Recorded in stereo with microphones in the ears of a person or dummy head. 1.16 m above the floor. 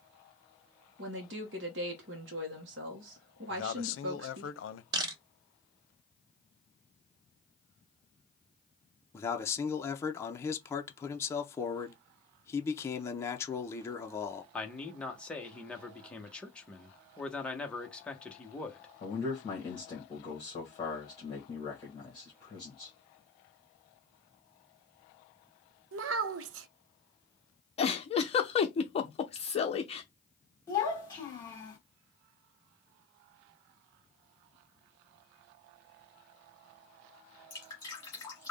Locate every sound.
1.0 s a woman speaking: 60° right (ahead or behind), 0.7 m
3.5 s a man speaking: 75° left (ahead or behind), 0.6 m
4.9 s a camera shutter: 25° right (ahead or behind), 1.0 m
9.1 s a man speaking: 15° left (ahead or behind), 0.5 m
14.5 s a man speaking: 5° left (ahead or behind), 0.8 m
19.0 s a man speaking: 30° left (ahead or behind), 1.4 m
25.9 s a child speaking: 85° right, 0.5 m
27.8 s a giggle: 35° left (ahead or behind), 0.7 m
30.7 s a child speaking: 20° left (ahead or behind), 1.9 m
37.5 s dripping: 25° left (ahead or behind), 2.0 m